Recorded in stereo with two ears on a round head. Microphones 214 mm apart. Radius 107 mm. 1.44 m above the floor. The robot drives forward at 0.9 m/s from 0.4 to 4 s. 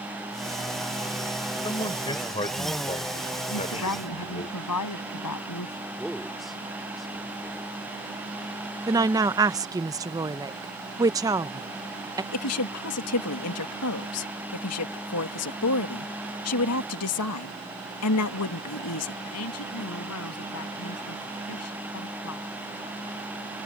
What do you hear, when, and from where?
1.6 s a man speaking: 20° left (ahead or behind); by 4.5 s 30° left (ahead or behind)
3.5 s a woman speaking: 85° left
6.0 s a man speaking: centre (ahead or behind)
8.9 s a woman speaking: 15° right (ahead or behind)
12.3 s a woman speaking: 70° left (ahead or behind)
19.2 s a woman speaking: 65° left (ahead or behind)